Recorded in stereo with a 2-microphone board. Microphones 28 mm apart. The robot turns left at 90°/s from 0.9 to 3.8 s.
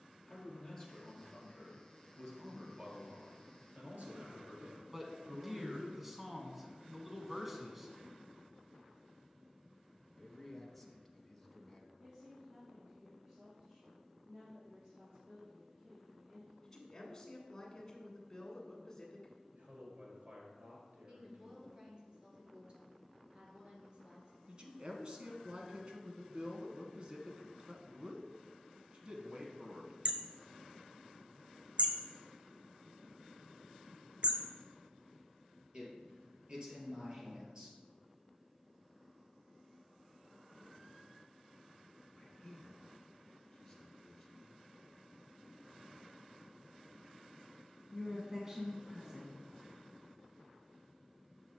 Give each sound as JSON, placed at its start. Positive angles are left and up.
{"t": 0.3, "sound": "a man speaking", "azimuth_deg": 160, "distance_m": 2.5}
{"t": 4.9, "sound": "a man speaking", "side_deg": -10, "distance_m": 1.2}
{"t": 10.2, "sound": "a man speaking", "side_deg": 0, "distance_m": 1.0}
{"t": 12.0, "sound": "a woman speaking", "side_deg": -35, "distance_m": 2.5}
{"t": 16.6, "sound": "a man speaking", "side_deg": 15, "distance_m": 1.7}
{"t": 19.5, "sound": "a man speaking", "side_deg": -55, "distance_m": 2.5}
{"t": 21.1, "sound": "a woman speaking", "side_deg": -35, "distance_m": 2.5}
{"t": 24.5, "sound": "a man speaking", "side_deg": -35, "distance_m": 1.3}
{"t": 30.1, "sound": "hammering", "side_deg": -45, "distance_m": 0.6}
{"t": 35.7, "sound": "a man speaking", "side_deg": -35, "distance_m": 2.5}
{"t": 42.2, "sound": "a man speaking", "side_deg": 10, "distance_m": 1.3}
{"t": 47.9, "sound": "a woman speaking", "side_deg": -20, "distance_m": 1.4}